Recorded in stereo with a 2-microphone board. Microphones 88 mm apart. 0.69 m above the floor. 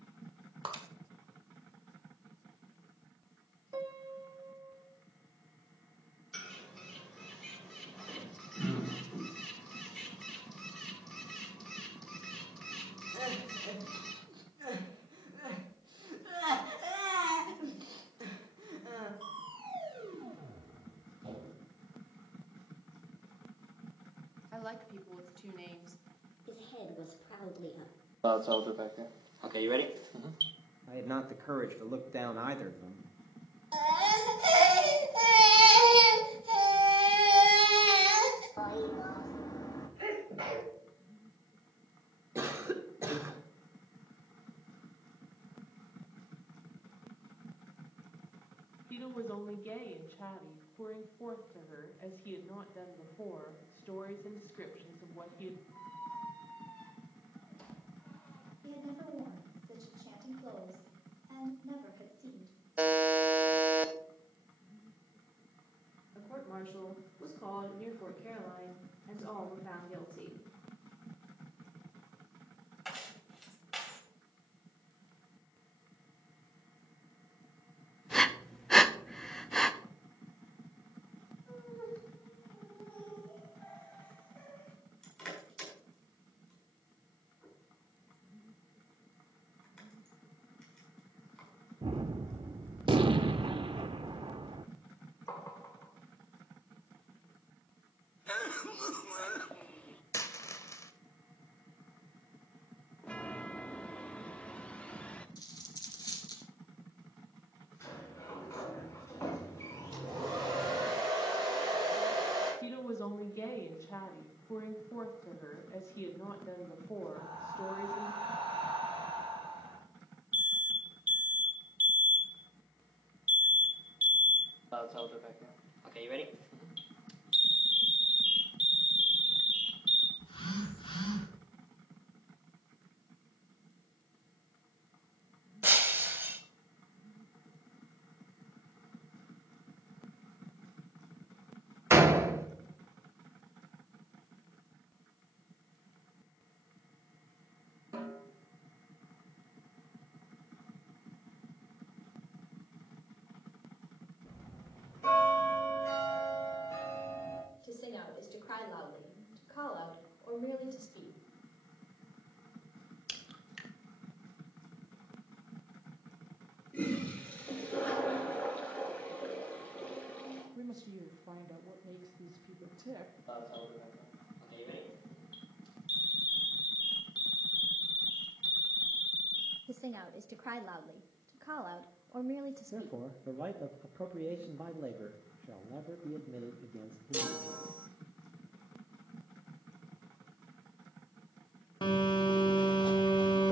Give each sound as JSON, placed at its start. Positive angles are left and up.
{"t": 0.7, "sound": "breaking glass", "side_deg": -70, "distance_m": 1.6}
{"t": 3.7, "sound": "a piano", "side_deg": -40, "distance_m": 1.0}
{"t": 6.3, "sound": "a bird", "side_deg": 5, "distance_m": 4.0}
{"t": 13.1, "sound": "crying", "side_deg": -55, "distance_m": 1.5}
{"t": 19.2, "sound": "crushing", "side_deg": -70, "distance_m": 1.0}
{"t": 24.5, "sound": "a woman speaking", "side_deg": 0, "distance_m": 1.6}
{"t": 26.5, "sound": "a woman speaking", "side_deg": 75, "distance_m": 1.5}
{"t": 28.2, "sound": "an alarm", "side_deg": -50, "distance_m": 0.5}
{"t": 30.9, "sound": "a man speaking", "side_deg": -35, "distance_m": 0.9}
{"t": 33.7, "sound": "a baby crying", "side_deg": -80, "distance_m": 1.3}
{"t": 38.6, "sound": "a toilet flushing", "side_deg": 45, "distance_m": 1.0}
{"t": 40.0, "sound": "a sneeze", "side_deg": -70, "distance_m": 3.5}
{"t": 42.4, "sound": "a cough", "side_deg": -30, "distance_m": 1.8}
{"t": 48.9, "sound": "a woman speaking", "side_deg": 25, "distance_m": 1.5}
{"t": 55.7, "sound": "a squeak", "side_deg": 15, "distance_m": 2.0}
{"t": 58.6, "sound": "a woman speaking", "side_deg": -45, "distance_m": 5.0}
{"t": 62.8, "sound": "a buzzer", "side_deg": -20, "distance_m": 0.7}
{"t": 66.2, "sound": "a woman speaking", "side_deg": 15, "distance_m": 1.7}
{"t": 72.8, "sound": "keys jangling", "side_deg": 0, "distance_m": 2.5}
{"t": 78.1, "sound": "breathing", "side_deg": 5, "distance_m": 0.5}
{"t": 81.5, "sound": "laughter", "side_deg": 15, "distance_m": 4.5}
{"t": 85.0, "sound": "crushing", "side_deg": 5, "distance_m": 6.5}
{"t": 91.8, "sound": "a gunshot", "side_deg": -70, "distance_m": 0.5}
{"t": 95.3, "sound": "tapping", "side_deg": 40, "distance_m": 2.5}
{"t": 98.3, "sound": "a cough", "side_deg": 15, "distance_m": 1.0}
{"t": 100.1, "sound": "a dropped coin", "side_deg": 35, "distance_m": 0.6}
{"t": 103.0, "sound": "a chime", "side_deg": 15, "distance_m": 0.6}
{"t": 105.4, "sound": "a dropped coin", "side_deg": 45, "distance_m": 1.7}
{"t": 107.8, "sound": "a sliding door", "side_deg": 35, "distance_m": 3.5}
{"t": 109.9, "sound": "a hair dryer", "side_deg": -55, "distance_m": 7.0}
{"t": 112.6, "sound": "a woman speaking", "side_deg": 35, "distance_m": 1.5}
{"t": 117.1, "sound": "breathing", "side_deg": -80, "distance_m": 2.5}
{"t": 120.3, "sound": "an alarm", "side_deg": -15, "distance_m": 0.7}
{"t": 124.7, "sound": "an alarm", "side_deg": -10, "distance_m": 0.8}
{"t": 130.2, "sound": "a phone buzzing", "side_deg": 85, "distance_m": 6.5}
{"t": 135.6, "sound": "breaking glass", "side_deg": -25, "distance_m": 0.8}
{"t": 141.9, "sound": "a door slam", "side_deg": -30, "distance_m": 0.8}
{"t": 147.9, "sound": "a snare drum", "side_deg": -40, "distance_m": 6.5}
{"t": 154.2, "sound": "a bell", "side_deg": 30, "distance_m": 5.5}
{"t": 157.6, "sound": "a woman speaking", "side_deg": 55, "distance_m": 3.0}
{"t": 163.1, "sound": "a crack", "side_deg": -5, "distance_m": 1.5}
{"t": 166.7, "sound": "a toilet flushing", "side_deg": 20, "distance_m": 2.5}
{"t": 170.6, "sound": "a woman speaking", "side_deg": -45, "distance_m": 0.8}
{"t": 173.3, "sound": "an alarm", "side_deg": 60, "distance_m": 2.5}
{"t": 179.7, "sound": "a woman speaking", "side_deg": -35, "distance_m": 0.7}
{"t": 182.7, "sound": "a man speaking", "side_deg": -20, "distance_m": 0.7}
{"t": 187.1, "sound": "a chime", "side_deg": -15, "distance_m": 0.6}
{"t": 191.8, "sound": "a phone buzzing", "side_deg": 60, "distance_m": 1.2}